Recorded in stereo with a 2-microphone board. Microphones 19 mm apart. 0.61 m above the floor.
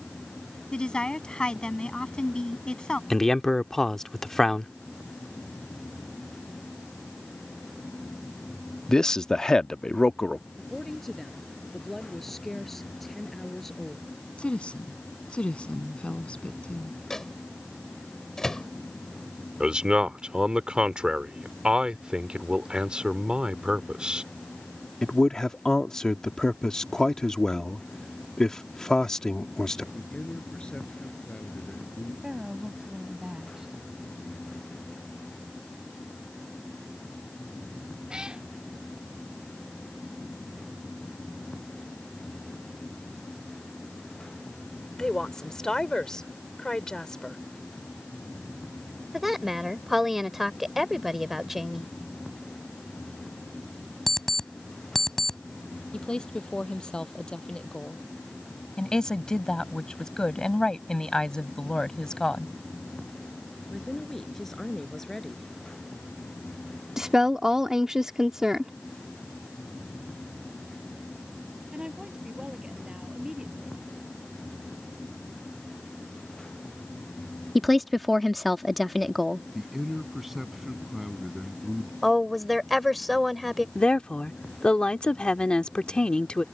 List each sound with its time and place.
0.7 s a woman speaking: 55° left (ahead or behind)
3.1 s a man speaking: 20° left (ahead or behind)
8.9 s a man speaking: 30° left (ahead or behind)
10.6 s a woman speaking: 10° left (ahead or behind)
14.4 s a woman speaking: 80° left
17.1 s a microwave: 25° left (ahead or behind)
19.6 s a man speaking: 55° right (ahead or behind)
25.0 s a man speaking: 35° left (ahead or behind)
29.9 s a man speaking: 65° left (ahead or behind)
32.2 s a woman speaking: 40° right (ahead or behind)
38.1 s a cat meowing: 50° right (ahead or behind)
45.0 s a woman speaking: 35° left (ahead or behind)
49.1 s a woman speaking: 10° right (ahead or behind)
54.1 s an alarm clock: 30° left (ahead or behind)
55.9 s a woman speaking: 45° left (ahead or behind)
58.8 s a woman speaking: 40° left (ahead or behind)
63.7 s a woman speaking: 15° left (ahead or behind)
67.0 s a woman speaking: 30° right (ahead or behind)
71.7 s a woman speaking: 50° right (ahead or behind)
77.5 s a woman speaking: centre (ahead or behind)
79.5 s a man speaking: 15° right (ahead or behind)
82.0 s a woman speaking: 5° left (ahead or behind)
83.8 s a woman speaking: 60° left (ahead or behind)